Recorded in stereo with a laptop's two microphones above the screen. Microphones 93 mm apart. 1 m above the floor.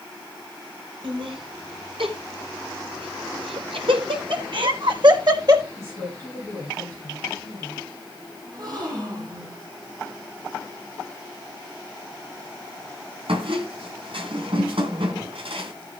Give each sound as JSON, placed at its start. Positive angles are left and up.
{"t": 1.0, "sound": "laughter", "side_deg": -70, "distance_m": 5.5}
{"t": 5.8, "sound": "a woman speaking", "side_deg": -30, "distance_m": 9.0}
{"t": 8.4, "sound": "a gasp", "side_deg": -40, "distance_m": 9.0}
{"t": 13.3, "sound": "a squeak", "side_deg": -75, "distance_m": 3.0}